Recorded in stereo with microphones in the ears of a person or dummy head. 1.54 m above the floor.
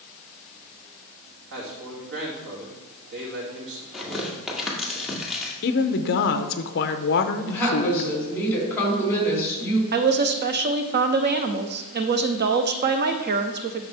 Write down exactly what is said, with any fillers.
As for the grandfather, they let him sleep. Even the gods required water and that food. Was as neat a compliment as you. I was especially fond of animals, and was indulged by my parents with a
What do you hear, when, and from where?
1.5 s a man speaking: 65° right (ahead or behind), 2.5 m
3.9 s tearing paper: centre (ahead or behind), 1.8 m
5.6 s a woman speaking: 55° left (ahead or behind), 0.7 m
7.5 s a woman speaking: 15° left (ahead or behind), 4.5 m
9.9 s a woman speaking: 45° right (ahead or behind), 0.8 m